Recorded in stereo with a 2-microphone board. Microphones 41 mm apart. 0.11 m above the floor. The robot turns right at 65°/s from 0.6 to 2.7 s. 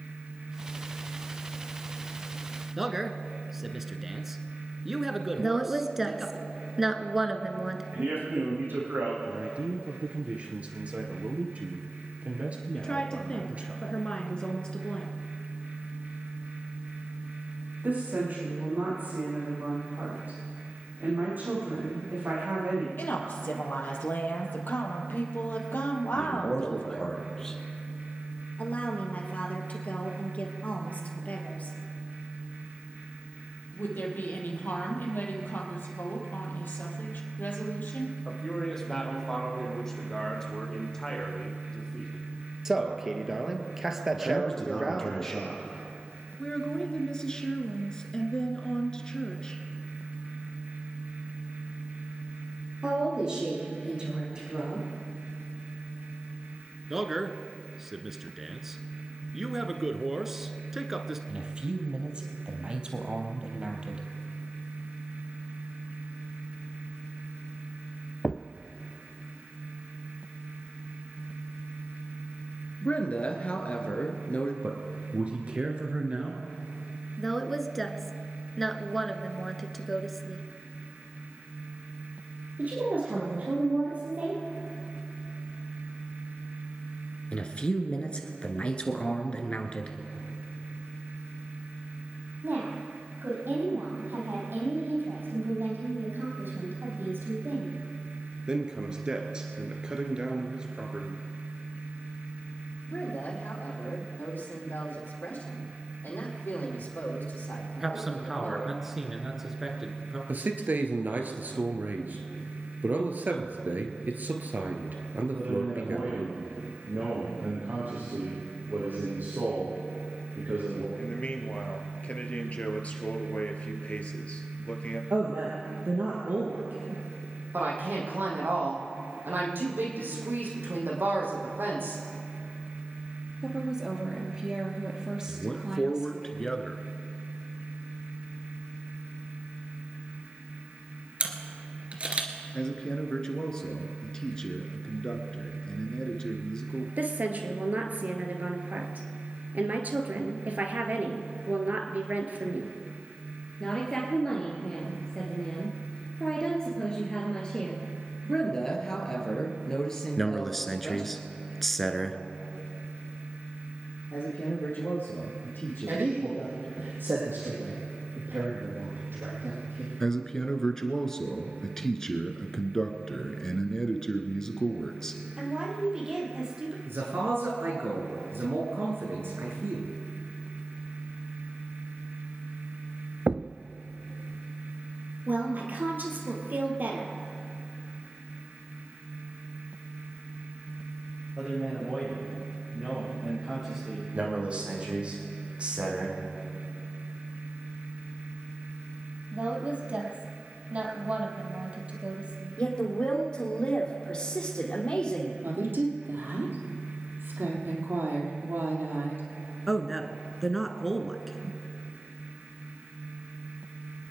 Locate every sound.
2.8 s a man speaking: 5° right (ahead or behind), 1.1 m
5.4 s a woman speaking: 5° right (ahead or behind), 1.3 m
7.9 s a man speaking: 65° right (ahead or behind), 5 m
9.2 s a man speaking: 40° right (ahead or behind), 1.9 m
12.7 s a woman speaking: 25° left (ahead or behind), 1.3 m
17.8 s a woman speaking: 55° right (ahead or behind), 7 m
23.0 s a woman speaking: 60° left (ahead or behind), 3 m
26.1 s a man speaking: 10° left (ahead or behind), 3 m
28.6 s a woman speaking: 45° left (ahead or behind), 3 m
33.7 s a woman speaking: 55° left (ahead or behind), 3.5 m
38.2 s a man speaking: 10° left (ahead or behind), 4 m
42.6 s a man speaking: 10° right (ahead or behind), 1.8 m
44.1 s a man speaking: 10° left (ahead or behind), 4.5 m
46.4 s a woman speaking: 20° left (ahead or behind), 1.6 m
52.8 s a woman speaking: 25° right (ahead or behind), 7.5 m
56.9 s a man speaking: 10° right (ahead or behind), 1.1 m
61.3 s a man speaking: 20° right (ahead or behind), 2.5 m
68.2 s a thud: 10° left (ahead or behind), 0.9 m
72.8 s a woman speaking: 35° left (ahead or behind), 1.9 m
74.6 s a man speaking: 35° right (ahead or behind), 1.7 m
77.2 s a woman speaking: centre (ahead or behind), 1.1 m
82.6 s a woman speaking: 45° right (ahead or behind), 3.5 m
87.3 s a man speaking: 30° left (ahead or behind), 1.6 m
92.4 s a woman speaking: 70° right (ahead or behind), 5 m
98.5 s a man speaking: 25° right (ahead or behind), 1.4 m
102.9 s a woman speaking: 70° left (ahead or behind), 5 m
107.8 s a man speaking: 5° right (ahead or behind), 1.9 m
110.3 s a man speaking: 50° right (ahead or behind), 1.9 m
115.3 s a man speaking: 65° right (ahead or behind), 5.5 m
121.0 s a man speaking: 35° left (ahead or behind), 2 m
125.1 s a woman speaking: 60° right (ahead or behind), 3 m
127.5 s a woman speaking: 65° right (ahead or behind), 4.5 m
133.4 s a woman speaking: 15° right (ahead or behind), 2.5 m
135.3 s a man speaking: 15° left (ahead or behind), 1.2 m
141.2 s a camera shutter: 35° right (ahead or behind), 2 m
142.5 s a man speaking: 20° left (ahead or behind), 1.7 m
147.0 s a woman speaking: 50° right (ahead or behind), 2 m
153.6 s a woman speaking: 20° left (ahead or behind), 2 m
158.2 s a woman speaking: 15° left (ahead or behind), 2.5 m
160.2 s a man speaking: 5° left (ahead or behind), 1.2 m
164.1 s a man speaking: 50° left (ahead or behind), 4.5 m
165.9 s a man speaking: 70° right (ahead or behind), 4 m
170.0 s a man speaking: 15° left (ahead or behind), 1.4 m
175.4 s a woman speaking: 20° right (ahead or behind), 3.5 m
176.9 s a man speaking: 75° right (ahead or behind), 6.5 m
183.3 s a thud: 45° right (ahead or behind), 0.7 m
185.3 s a woman speaking: 55° right (ahead or behind), 3 m
191.4 s a man speaking: 20° right (ahead or behind), 7 m
194.1 s a man speaking: 35° right (ahead or behind), 5.5 m
199.3 s a woman speaking: 35° right (ahead or behind), 2.5 m
202.6 s a woman speaking: 40° left (ahead or behind), 3 m
205.4 s a woman speaking: 65° right (ahead or behind), 4 m
209.7 s a woman speaking: centre (ahead or behind), 1.3 m